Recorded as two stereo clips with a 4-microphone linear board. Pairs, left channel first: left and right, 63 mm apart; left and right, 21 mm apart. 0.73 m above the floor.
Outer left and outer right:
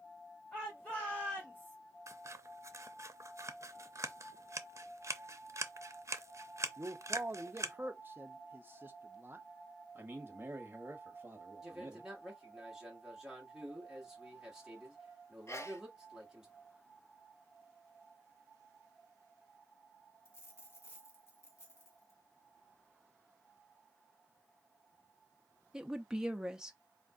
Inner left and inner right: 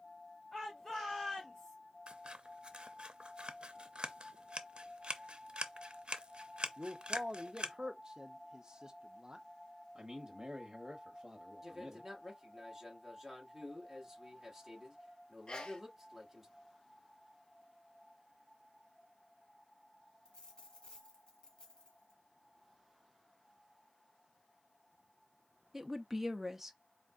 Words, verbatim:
Advance! You'll fall and get hurt, said his sister Blot. I mean to marry her if her father will permit it. Javert did not recognize Jean Valjean, who, as we have stated, no longer looked like himself. It would be a risk,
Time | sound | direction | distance
0.5 | a shout | 20° left (ahead or behind) | 3 m
2.1 | scissors | 50° right (ahead or behind) | 0.5 m
6.8 | a man speaking | 30° right (ahead or behind) | 0.5 m
9.9 | a man speaking | 35° right (ahead or behind) | 1.3 m
11.6 | a man speaking | 10° right (ahead or behind) | 1.5 m
15.5 | a sneeze | 50° left (ahead or behind) | 0.8 m
20.2 | a dropped coin | 45° left (ahead or behind) | 1.7 m
25.7 | a woman speaking | 10° right (ahead or behind) | 0.6 m